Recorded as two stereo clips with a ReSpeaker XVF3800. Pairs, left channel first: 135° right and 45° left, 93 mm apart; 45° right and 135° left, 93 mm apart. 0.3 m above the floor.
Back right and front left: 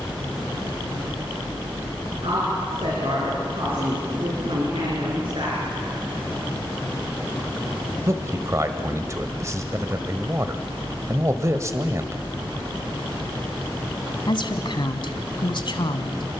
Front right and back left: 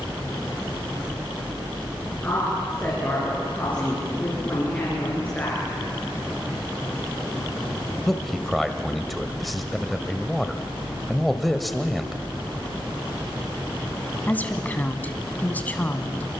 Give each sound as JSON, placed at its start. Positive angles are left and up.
{"t": 2.2, "sound": "a woman speaking", "azimuth_deg": 30, "distance_m": 5.5}
{"t": 8.1, "sound": "a man speaking", "azimuth_deg": 45, "distance_m": 1.1}
{"t": 14.3, "sound": "a woman speaking", "azimuth_deg": -115, "distance_m": 1.9}